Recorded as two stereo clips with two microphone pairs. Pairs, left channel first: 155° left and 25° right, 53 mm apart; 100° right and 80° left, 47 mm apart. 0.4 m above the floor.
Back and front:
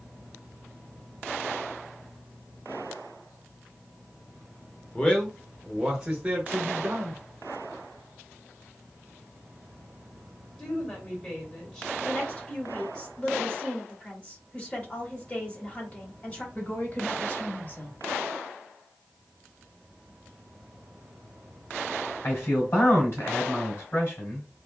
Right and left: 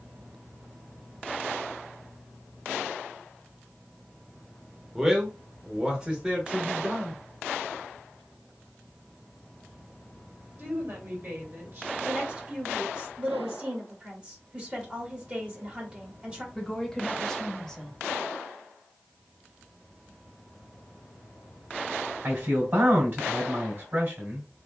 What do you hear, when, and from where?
5.0 s a man speaking: 150° left, 0.8 m; by 7.2 s 10° left, 1.1 m
10.6 s a woman speaking: 90° left, 1.9 m
12.0 s a woman speaking: 115° left, 1.3 m
16.6 s a woman speaking: 170° right, 1.0 m
22.2 s a man speaking: 115° left, 2 m